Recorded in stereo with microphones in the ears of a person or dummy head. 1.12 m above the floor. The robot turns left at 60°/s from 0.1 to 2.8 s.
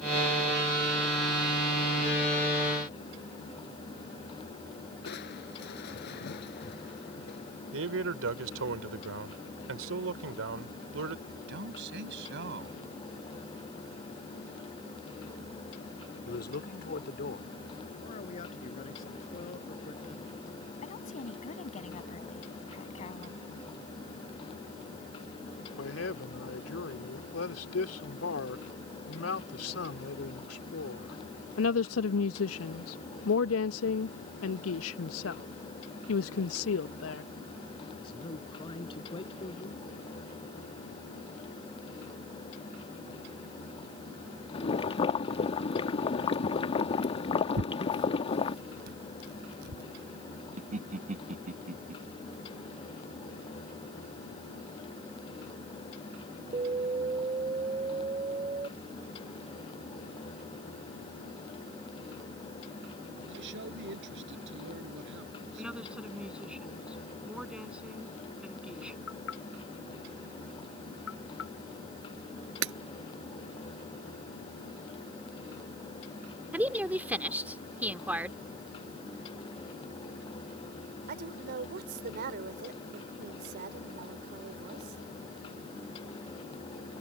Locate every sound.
5.0 s crushing: 55° left (ahead or behind)
7.7 s a man speaking: 80° right
11.3 s a man speaking: 65° right (ahead or behind)
16.2 s a man speaking: 50° left (ahead or behind)
17.9 s a man speaking: 40° left (ahead or behind)
20.8 s a woman speaking: 40° left (ahead or behind)
25.8 s a man speaking: 80° left
31.6 s a woman speaking: 85° left
38.0 s a man speaking: 35° left (ahead or behind)
44.5 s boiling: 30° left (ahead or behind)
47.5 s tearing paper: 60° right (ahead or behind)
50.6 s laughter: 45° right (ahead or behind)
56.5 s an alarm: 30° right (ahead or behind)
63.3 s a man speaking: 65° right (ahead or behind)
65.6 s a woman speaking: 5° right (ahead or behind)
69.1 s knocking: 75° left (ahead or behind)
72.6 s breaking glass: 75° right (ahead or behind)
76.5 s a woman speaking: 5° right (ahead or behind)
81.1 s a woman speaking: 55° right (ahead or behind)